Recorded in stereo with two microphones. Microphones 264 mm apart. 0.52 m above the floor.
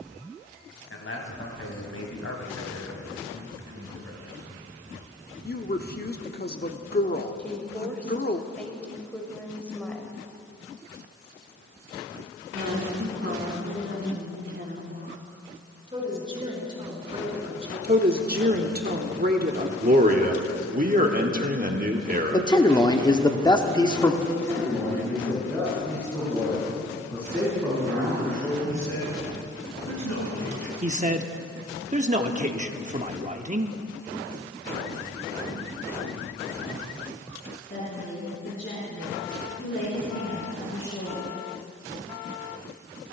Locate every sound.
0.9 s a man speaking: 50° left (ahead or behind), 3 m; by 4.4 s 60° left (ahead or behind), 3.5 m
5.5 s a woman speaking: 40° left (ahead or behind), 1.0 m
7.4 s a woman speaking: 5° left (ahead or behind), 1.9 m
12.5 s a woman speaking: 45° right (ahead or behind), 3.5 m
15.9 s a woman speaking: 20° right (ahead or behind), 6.5 m
17.8 s a woman speaking: 35° right (ahead or behind), 1.0 m
19.8 s a man speaking: 35° right (ahead or behind), 1.4 m
22.3 s a man speaking: 15° left (ahead or behind), 1.0 m
24.2 s a man speaking: 5° left (ahead or behind), 6.5 m
28.6 s a man speaking: 80° left, 7 m
30.8 s a man speaking: 30° right (ahead or behind), 0.9 m
37.7 s a woman speaking: 50° left (ahead or behind), 7 m